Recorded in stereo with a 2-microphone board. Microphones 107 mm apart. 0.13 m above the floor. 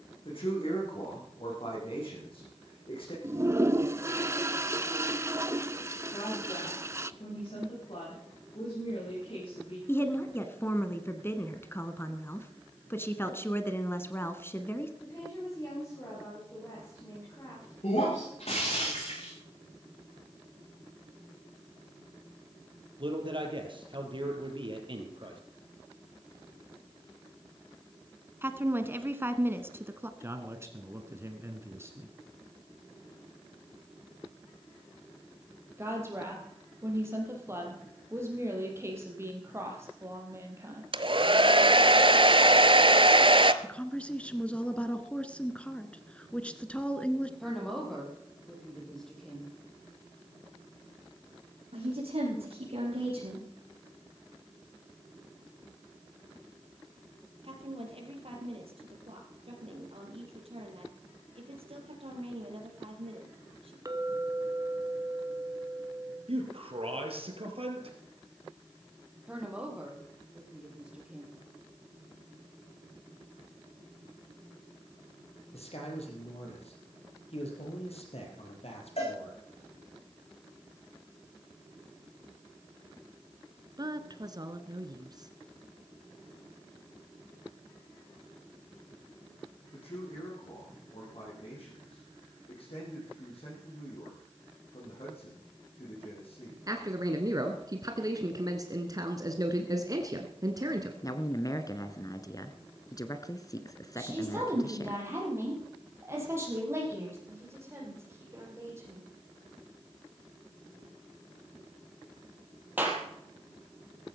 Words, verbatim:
The true Iroquois, or Five Nations, extend... When he sent the flood, it was merely a case of being... He had not yet formally forbidden her to call upon Ralph, but she felt sure that unless Ralph should very... The painter was a young scrub out of the West named Kraft. Whoops! Little did I guess how dear it would be at any price. Catherine went every five minutes to the clock. John Lexington looked at him enviously. God's wrath, when he sent the flood, was merely a case of being cross along mankind. The conversation was all about a horse and cart, which the tall English... Turn him over, repeated Mister King. He determined to keep your engagement. Catherine went every five minutes to the clock, threatening on each return that if it still kept on raining another five minutes, she... You cry, sycophant! Turn him over, repeated Mister King. The sky was enormous. He was only a speck on a vast floor. But 'twas all of no use. The true Iroquois, or Five Nations, extended through central New York, from the Hudson to the Genesee. After the reign of Nero, depopulation commenced in towns as noted as Antioch and Tarentum. Now when an American has an idea, he directly seeks a second She's American to share. She's seldom ahead of me, especially of late years, but he determined to keep your engagement.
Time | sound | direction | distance
0.2 | a man speaking | 60° left (ahead or behind) | 8 m
3.2 | a toilet flushing | 25° right (ahead or behind) | 0.5 m
6.1 | a woman speaking | 55° left (ahead or behind) | 9 m
9.9 | a woman speaking | 20° left (ahead or behind) | 1.3 m
15.0 | a woman speaking | 30° left (ahead or behind) | 8.5 m
17.8 | breaking glass | 75° left (ahead or behind) | 8.5 m
23.0 | a man speaking | 50° right (ahead or behind) | 3.5 m
28.4 | a woman speaking | 20° right (ahead or behind) | 1.1 m
30.2 | a man speaking | 25° right (ahead or behind) | 1.2 m
35.8 | a woman speaking | 25° right (ahead or behind) | 4.5 m
40.9 | a hair dryer | 55° right (ahead or behind) | 0.8 m
43.6 | a woman speaking | 10° left (ahead or behind) | 1.4 m
47.4 | a woman speaking | 5° left (ahead or behind) | 4.5 m
51.7 | a woman speaking | 60° right (ahead or behind) | 6 m
57.4 | a woman speaking | 60° right (ahead or behind) | 4.5 m
63.9 | a clink | 35° right (ahead or behind) | 1.3 m
66.3 | a man speaking | 60° right (ahead or behind) | 3.5 m
69.3 | a woman speaking | 10° right (ahead or behind) | 3.5 m
75.5 | a man speaking | 70° left (ahead or behind) | 4.5 m
79.0 | a cowbell | 75° left (ahead or behind) | 5.5 m
83.8 | a woman speaking | 40° right (ahead or behind) | 1.3 m
89.7 | a man speaking | 60° left (ahead or behind) | 6 m
96.7 | a man speaking | 35° right (ahead or behind) | 1.3 m
101.0 | a man speaking | 35° left (ahead or behind) | 1.3 m
104.0 | a woman speaking | 25° right (ahead or behind) | 5 m
107.3 | a woman speaking | 25° right (ahead or behind) | 7.5 m
112.8 | a clap | 15° right (ahead or behind) | 3 m